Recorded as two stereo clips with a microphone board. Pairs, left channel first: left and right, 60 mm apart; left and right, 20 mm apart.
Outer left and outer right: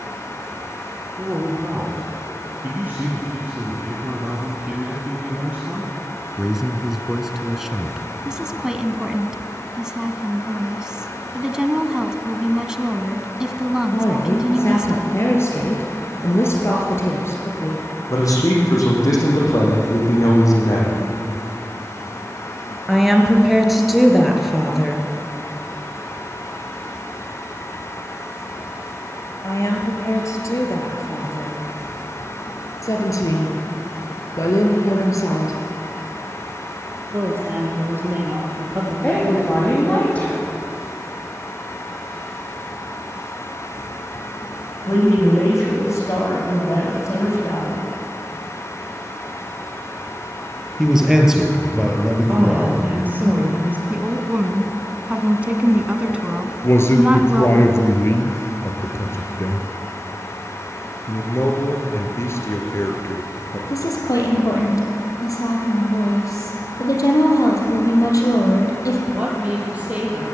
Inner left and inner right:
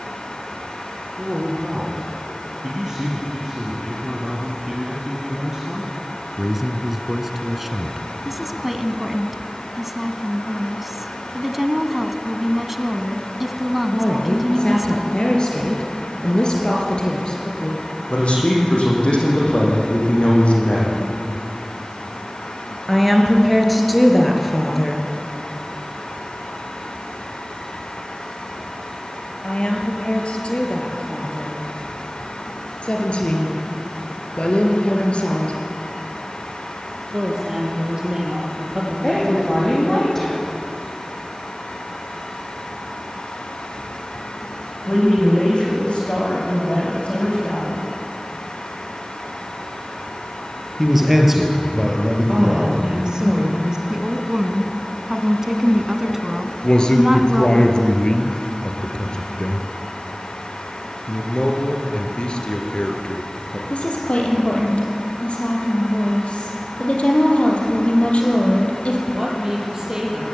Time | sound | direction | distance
1.2 | a man speaking | 30° right (ahead or behind) | 4 m
6.4 | a man speaking | 5° right (ahead or behind) | 1.7 m
8.2 | a woman speaking | 15° right (ahead or behind) | 1.2 m
13.9 | a woman speaking | 45° left (ahead or behind) | 3.5 m
18.1 | a man speaking | 75° left (ahead or behind) | 7 m
22.9 | a woman speaking | 5° right (ahead or behind) | 3.5 m
29.4 | a woman speaking | 60° left (ahead or behind) | 4 m
32.8 | a woman speaking | 65° left (ahead or behind) | 3.5 m
37.1 | a woman speaking | 40° right (ahead or behind) | 6.5 m
39.0 | a woman speaking | 25° left (ahead or behind) | 9 m
44.9 | a man speaking | 55° left (ahead or behind) | 9.5 m
50.8 | a man speaking | 10° right (ahead or behind) | 4 m
52.3 | a woman speaking | 30° right (ahead or behind) | 5 m
53.9 | a woman speaking | 25° right (ahead or behind) | 1.9 m
56.6 | a man speaking | 45° left (ahead or behind) | 3 m
61.1 | a man speaking | 50° left (ahead or behind) | 3.5 m
63.7 | a woman speaking | 75° left (ahead or behind) | 5 m
69.1 | a woman speaking | 25° right (ahead or behind) | 6 m